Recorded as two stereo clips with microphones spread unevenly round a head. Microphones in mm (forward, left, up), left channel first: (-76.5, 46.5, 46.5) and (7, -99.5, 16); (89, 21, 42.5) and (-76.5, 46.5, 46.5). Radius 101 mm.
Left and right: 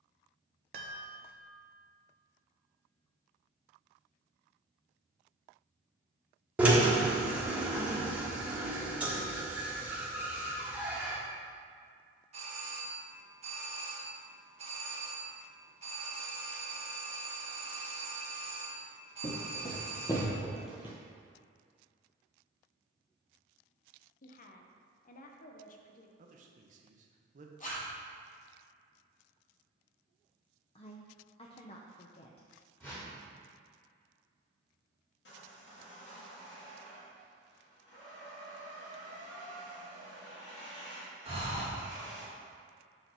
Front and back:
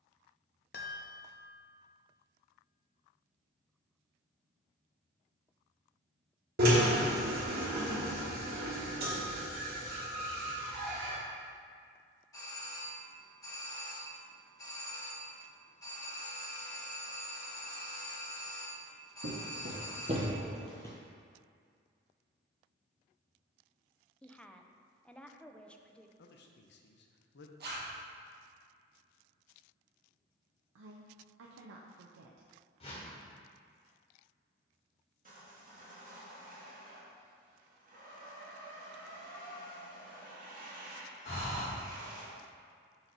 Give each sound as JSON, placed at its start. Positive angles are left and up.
{"t": 0.7, "sound": "a chime", "azimuth_deg": -20, "distance_m": 0.5}
{"t": 6.6, "sound": "a drill", "azimuth_deg": -145, "distance_m": 1.1}
{"t": 12.3, "sound": "a doorbell", "azimuth_deg": -70, "distance_m": 1.4}
{"t": 19.2, "sound": "footsteps", "azimuth_deg": 160, "distance_m": 1.9}
{"t": 24.2, "sound": "a woman speaking", "azimuth_deg": 75, "distance_m": 0.5}
{"t": 26.2, "sound": "a man speaking", "azimuth_deg": -20, "distance_m": 0.7}
{"t": 27.6, "sound": "a zipper", "azimuth_deg": 165, "distance_m": 1.5}
{"t": 30.8, "sound": "a woman speaking", "azimuth_deg": 180, "distance_m": 0.5}
{"t": 32.8, "sound": "a whoosh", "azimuth_deg": 45, "distance_m": 1.3}
{"t": 35.2, "sound": "sawing", "azimuth_deg": 135, "distance_m": 1.7}
{"t": 41.2, "sound": "breathing", "azimuth_deg": -10, "distance_m": 1.9}